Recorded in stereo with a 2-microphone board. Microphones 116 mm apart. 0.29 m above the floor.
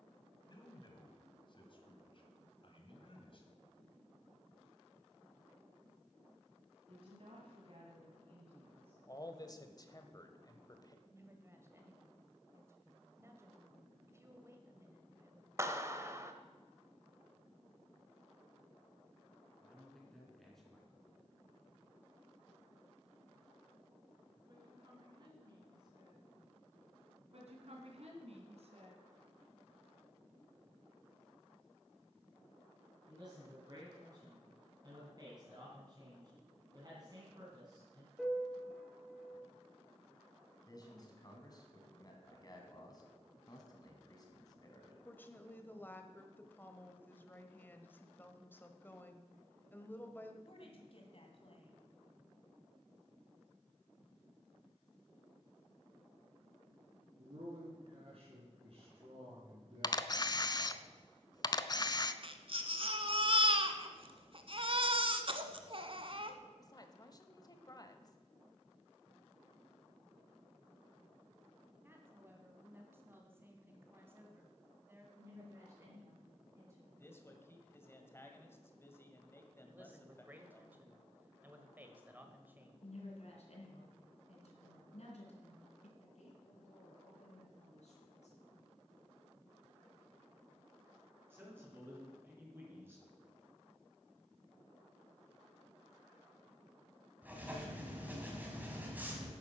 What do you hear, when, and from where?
0.5 s a man speaking: 40° left (ahead or behind), 2.5 m; by 3.5 s 50° left (ahead or behind), 2 m
6.9 s a woman speaking: 55° right (ahead or behind), 2 m
9.1 s a man speaking: 35° left (ahead or behind), 1.1 m
11.1 s a woman speaking: 25° right (ahead or behind), 1.7 m
15.6 s a clap: 25° right (ahead or behind), 0.9 m
19.6 s a man speaking: 5° left (ahead or behind), 3.5 m
24.5 s a woman speaking: 35° right (ahead or behind), 4 m
27.3 s a woman speaking: 60° right (ahead or behind), 2.5 m
33.1 s a man speaking: 35° right (ahead or behind), 2.5 m
38.2 s a piano: 5° right (ahead or behind), 2.5 m
40.7 s a man speaking: 35° left (ahead or behind), 2.5 m
45.0 s a woman speaking: 15° left (ahead or behind), 1.1 m
50.4 s a woman speaking: 55° left (ahead or behind), 2.5 m
57.2 s a man speaking: 55° right (ahead or behind), 3.5 m
59.8 s a camera shutter: 35° left (ahead or behind), 0.5 m
62.2 s a baby crying: 50° right (ahead or behind), 1.0 m
66.6 s a woman speaking: 35° left (ahead or behind), 1.0 m
71.8 s a woman speaking: 20° right (ahead or behind), 2.5 m
75.2 s a woman speaking: 25° right (ahead or behind), 5.5 m
77.0 s a man speaking: 20° left (ahead or behind), 1.6 m
79.7 s a man speaking: 15° right (ahead or behind), 1.4 m
82.8 s a woman speaking: 65° left (ahead or behind), 3.5 m
86.0 s a woman speaking: 75° left (ahead or behind), 4 m
91.3 s a man speaking: 20° right (ahead or behind), 4 m
97.2 s writing: 15° right (ahead or behind), 2 m